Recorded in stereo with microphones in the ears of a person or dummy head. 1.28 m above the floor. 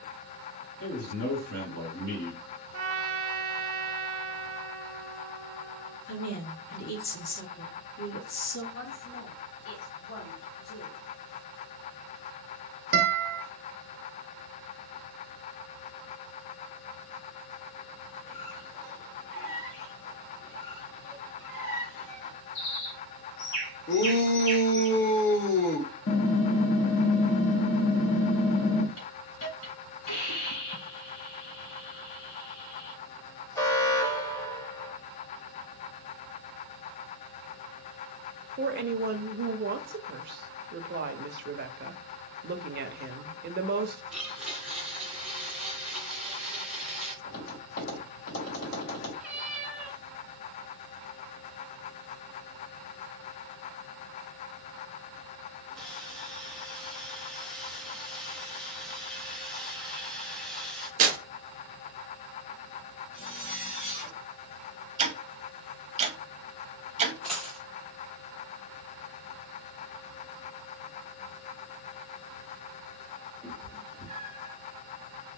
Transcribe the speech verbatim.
There is no friend like me. Come in and eat some supper. You look so... Once more, it won't do. Ooh! For anyone who wants a purse, replied Miss Rebecca, looking at him in the most...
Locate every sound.
0.8 s a man speaking: 80° left, 2.0 m
2.7 s a trumpet: 80° right, 0.6 m
6.1 s a woman speaking: 65° left (ahead or behind), 1.6 m
8.7 s a woman speaking: 85° left, 1.7 m
12.9 s a guitar: 55° right (ahead or behind), 0.8 m
18.2 s a squeak: 70° left (ahead or behind), 2 m
22.6 s a bird: 70° left (ahead or behind), 1.7 m
23.9 s a shout: 50° left (ahead or behind), 0.8 m
26.1 s typing on a keyboard: 75° left (ahead or behind), 1.0 m
29.0 s a hiss: 50° left (ahead or behind), 1.3 m
33.5 s an alarm: 15° left (ahead or behind), 0.5 m
38.6 s a woman speaking: 50° right (ahead or behind), 0.6 m
44.1 s a blender: centre (ahead or behind), 1.4 m
47.2 s tapping: 70° left (ahead or behind), 2 m
49.2 s a cat meowing: 5° right (ahead or behind), 1.2 m
55.8 s sawing: centre (ahead or behind), 0.7 m
61.0 s tearing paper: 45° right (ahead or behind), 0.7 m
63.1 s a zipper: 50° left (ahead or behind), 1.8 m
65.0 s ticking: 35° right (ahead or behind), 0.6 m
67.2 s a dropped coin: 10° left (ahead or behind), 1.5 m
73.4 s a cat meowing: 45° left (ahead or behind), 1.2 m